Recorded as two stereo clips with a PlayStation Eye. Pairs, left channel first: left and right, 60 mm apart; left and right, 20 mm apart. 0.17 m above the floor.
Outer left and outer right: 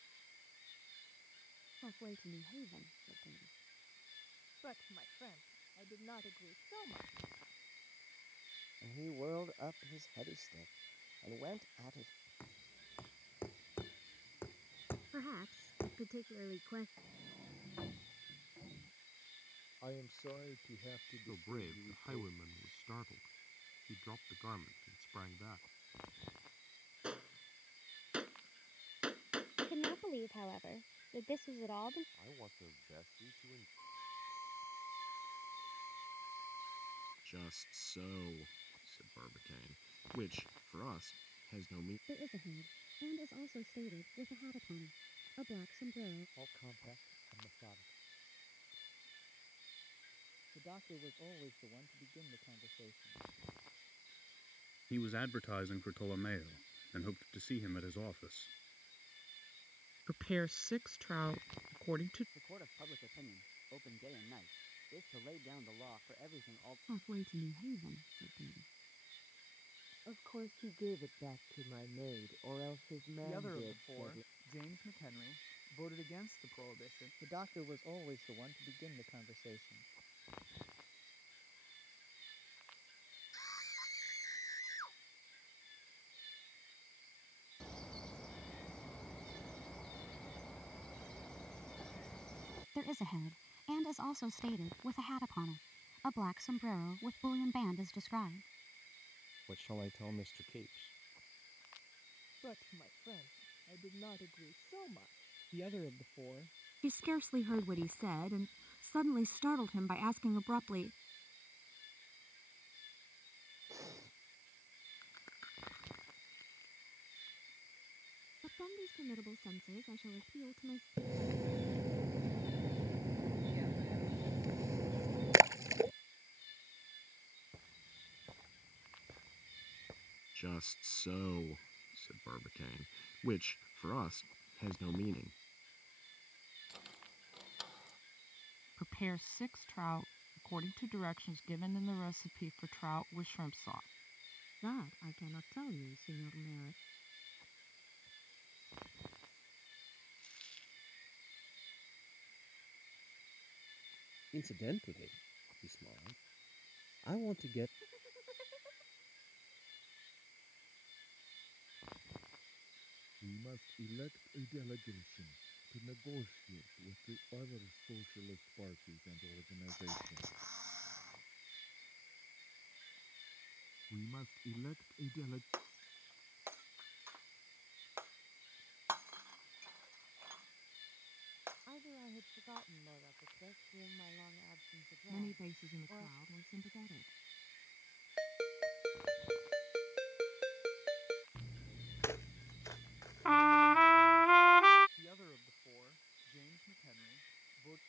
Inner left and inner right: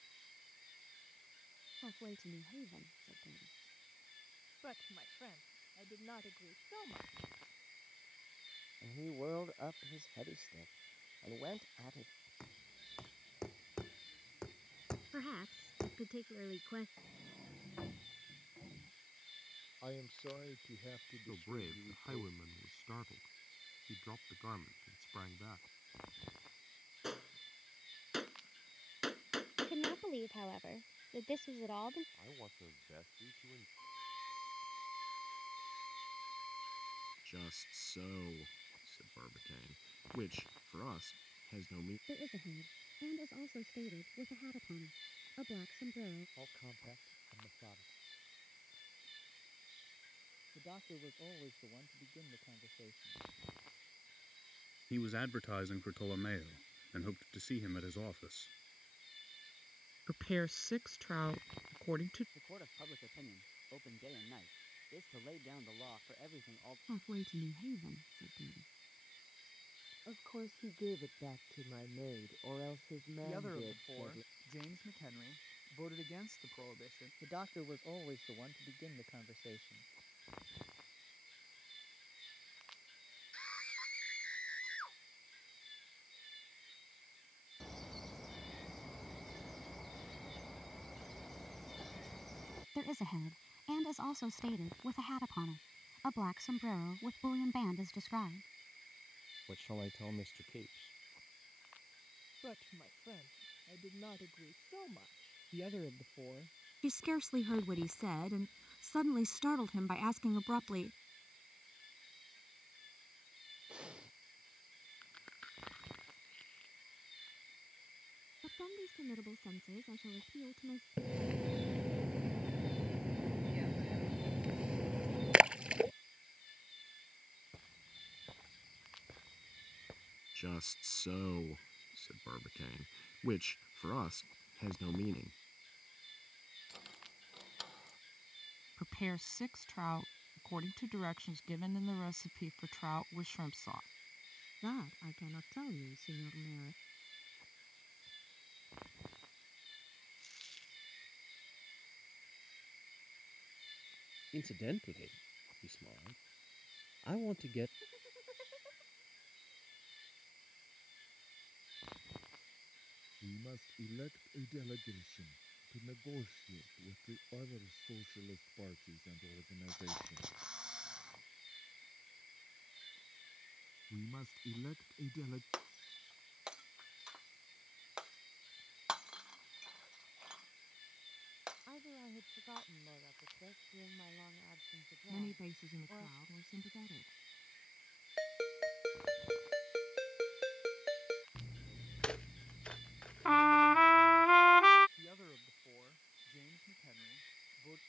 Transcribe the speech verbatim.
Halfway to New Haven, said Penny. But, my friend, I did not agree so much. And he whirled up his heavy stick and went at it. Perhaps it's particularly question. I am sorry to have to disturb you. So brave, the highwayman was startled. He dropped the garment and sprang back. I could not believe, however, that this was at all the... I want the Vesey to... In- Just so, said Barbicane, which, for us, has no meaning. There is a head, and as also stated, with a hat upon it, a black sombrero. All compact and methodical. The doctor was always the one to begin the conversation. He was advertising for Tolomeo, and hoped to see him at his office. Prepare six trout, according to... The court of public opinion, open day and night, is to lay down the law for everything all... Halfway to New Haven, said Penny. Of course he gave it back to my maid, or else his man The other did, of the four, James McHenry, voted against the prohibition. The doctor was always the one to begin the conversation. There is a head, and as also stated, with a hat upon it, a black sombrero with bullion band as described. What shall I tell Mister Capes? But, my friend, I did not agree so much. The other of the four... She scarcely heard what he said, and suddenly startled him by asking abruptly, But from these formidable censors I shall appeal to my... Just so, said Barbicane, which, for us, has no meaning. Prepare six trout, according to directions given in the recipe for trout with shrimp sauce. That I cannot tell you, Senor Merritt. Incidentally, he smiled, I want to get... We must elect a delegation to negotiate with the other socialist parties and organizations. We must elect a delegation. Either I had forgotten Lord Uppercliff during my long absence abroad. Many faces in the crowd were sympathetic. The other of the four, James McHenry, voted...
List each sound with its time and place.
1.8 s a woman speaking: 25° left (ahead or behind)
4.6 s a woman speaking: 50° left (ahead or behind)
8.8 s a man speaking: 80° right
12.4 s knocking: 35° left (ahead or behind)
15.1 s a woman speaking: 55° right (ahead or behind)
17.0 s a sliding door: 35° right (ahead or behind)
19.8 s a man speaking: 70° left (ahead or behind)
21.3 s a man speaking: 10° right (ahead or behind)
27.0 s a gunshot: 20° right (ahead or behind)
29.6 s a woman speaking: 40° left (ahead or behind)
32.1 s a man speaking: 70° right (ahead or behind)
33.8 s a violin: 45° left (ahead or behind)
37.2 s a man speaking: 5° right (ahead or behind)
42.1 s a woman speaking: 65° right (ahead or behind)
46.4 s a man speaking: 40° left (ahead or behind)
50.5 s a man speaking: 25° right (ahead or behind)
54.9 s a man speaking: 20° left (ahead or behind)
60.1 s a woman speaking: 10° right (ahead or behind)
62.4 s a man speaking: 35° right (ahead or behind)
66.9 s a woman speaking: 40° right (ahead or behind)
70.1 s a woman speaking: 25° right (ahead or behind)
73.2 s a man speaking: 35° left (ahead or behind)
77.2 s a man speaking: 75° right (ahead or behind)
83.3 s a scream: 80° left
87.6 s a bird: 15° left (ahead or behind)
92.8 s a woman speaking: 5° right (ahead or behind)
99.5 s a man speaking: centre (ahead or behind)
102.4 s a woman speaking: 55° left (ahead or behind)
105.5 s a man speaking: 15° left (ahead or behind)
106.8 s a woman speaking: 35° right (ahead or behind)
113.7 s breathing: 65° right (ahead or behind)
115.0 s a crack: 60° left (ahead or behind)
118.4 s a woman speaking: centre (ahead or behind)
121.0 s a splash: 70° right (ahead or behind)
127.5 s footsteps: 75° right (ahead or behind); by 130.2 s 70° right (ahead or behind)
130.3 s a man speaking: 20° left (ahead or behind)
136.7 s keys jangling: 5° right (ahead or behind)
138.8 s a woman speaking: 30° left (ahead or behind)
144.6 s a woman speaking: 25° left (ahead or behind)
150.2 s a dropped coin: 20° left (ahead or behind)
154.3 s a man speaking: 60° left (ahead or behind)
157.8 s laughter: 10° right (ahead or behind)
163.2 s a man speaking: 40° right (ahead or behind)
169.7 s a camera shutter: 50° right (ahead or behind)
173.9 s a man speaking: 25° left (ahead or behind)
175.5 s breaking glass: 40° right (ahead or behind)
181.7 s a woman speaking: 60° right (ahead or behind)
185.1 s a woman speaking: 40° right (ahead or behind)
188.2 s a ringtone: 10° right (ahead or behind)
191.3 s footsteps: 15° left (ahead or behind); by 194.2 s 80° left
193.2 s a trumpet: 5° right (ahead or behind)
195.0 s a man speaking: 5° left (ahead or behind)